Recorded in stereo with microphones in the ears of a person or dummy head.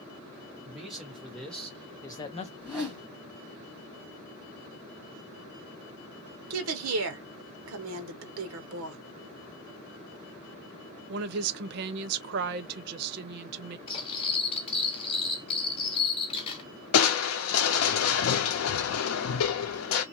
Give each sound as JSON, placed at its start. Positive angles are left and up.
{"t": 0.6, "sound": "a man speaking", "side_deg": -5, "distance_m": 1.7}
{"t": 2.6, "sound": "a whoosh", "side_deg": 0, "distance_m": 2.0}
{"t": 6.5, "sound": "a woman speaking", "side_deg": -75, "distance_m": 1.0}
{"t": 11.1, "sound": "a woman speaking", "side_deg": -55, "distance_m": 0.6}
{"t": 13.9, "sound": "cutlery clinking", "side_deg": 35, "distance_m": 0.9}
{"t": 16.9, "sound": "crushing", "side_deg": 80, "distance_m": 0.6}